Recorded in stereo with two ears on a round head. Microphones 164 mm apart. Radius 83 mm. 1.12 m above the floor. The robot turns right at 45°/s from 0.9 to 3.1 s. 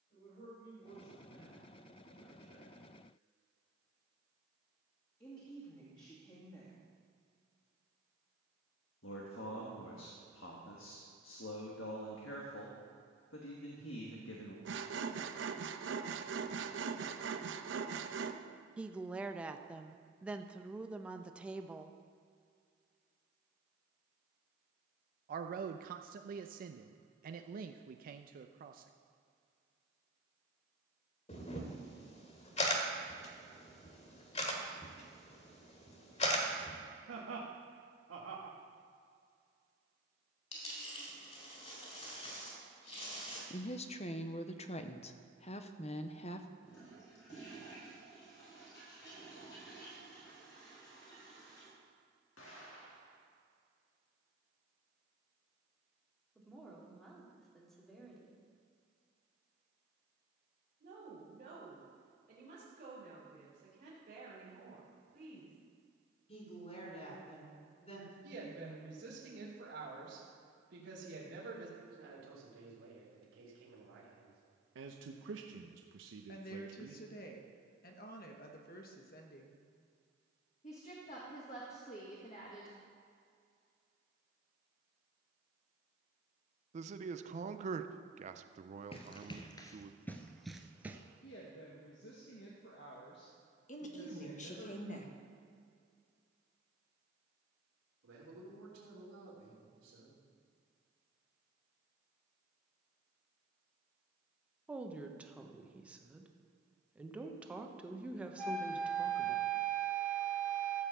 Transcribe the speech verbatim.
It would hurt me worse than that, I checked. In the evening she came back. Lord Fawn was pompous, slow, dull, and careful, but even he had given He glared at them, then threw them on the table. Our road constantly ascended, and at length we came to a crossing. In his train were the Tritons, half men, half... With more of mildness than severity. No, no. And you must go now, Bibbs. I can't bear any more. Please. He glared at them, then... He had been resisting it for hours, because he had never been... It was not until some days later that the case came into my hands. As to Christians, proceeded And there it is today, and on it are the verses ending. He stripped up his left sleeve and added, "The city is conquered," gasped the royal army, who were... He had been resisting it for hours. In the evening she never... came back. "They have a little more time allowed me," he said. "Hold your tongue," he said, "and don't talk till you have something to talk about."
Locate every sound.
0.1 s a man speaking: 30° left, 5 m; by 2.9 s 120° left, 5 m
5.2 s a woman speaking: 25° left (ahead or behind), 2.5 m
9.0 s a man speaking: 80° left, 1.6 m
14.7 s sawing: 65° right (ahead or behind), 0.7 m
18.8 s a woman speaking: 5° right (ahead or behind), 0.6 m
25.3 s a man speaking: 50° right (ahead or behind), 0.6 m
31.3 s a camera shutter: 35° left (ahead or behind), 1.4 m
37.1 s laughter: 90° right, 1.4 m
40.5 s a dropped coin: 35° left (ahead or behind), 4 m
43.5 s a woman speaking: 35° left (ahead or behind), 0.7 m
46.6 s a toilet flushing: 75° left (ahead or behind), 5 m
52.4 s an explosion: 80° left, 2.5 m
56.4 s a woman speaking: centre (ahead or behind), 2.5 m
60.8 s a woman speaking: 40° right (ahead or behind), 3.5 m
66.3 s a woman speaking: 40° left (ahead or behind), 4.5 m
68.2 s a woman speaking: 65° right (ahead or behind), 3.5 m
71.8 s a man speaking: 85° right, 3 m
74.8 s a man speaking: 75° right (ahead or behind), 0.9 m
76.3 s a woman speaking: 50° left (ahead or behind), 1.2 m
80.6 s a woman speaking: 40° left (ahead or behind), 1.7 m
86.7 s a man speaking: 40° right (ahead or behind), 0.6 m
88.9 s running footsteps: 30° left (ahead or behind), 1.4 m; by 91.0 s 10° right (ahead or behind), 1.1 m
91.2 s a woman speaking: 65° left (ahead or behind), 1.5 m
93.7 s a woman speaking: 45° left (ahead or behind), 1.5 m
98.0 s a man speaking: 80° right, 3.5 m
104.7 s a woman speaking: 5° right (ahead or behind), 1.1 m
108.4 s a flute: 5° left (ahead or behind), 2.5 m